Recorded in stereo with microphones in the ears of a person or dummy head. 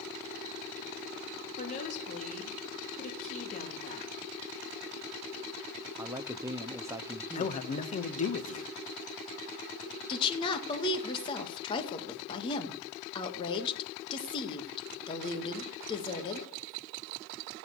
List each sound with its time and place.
1.6 s a woman speaking: 40° left (ahead or behind), 2.5 m
6.0 s a man speaking: 15° right (ahead or behind), 0.5 m
7.3 s a man speaking: 40° left (ahead or behind), 1.2 m
10.1 s a woman speaking: 30° left (ahead or behind), 2.0 m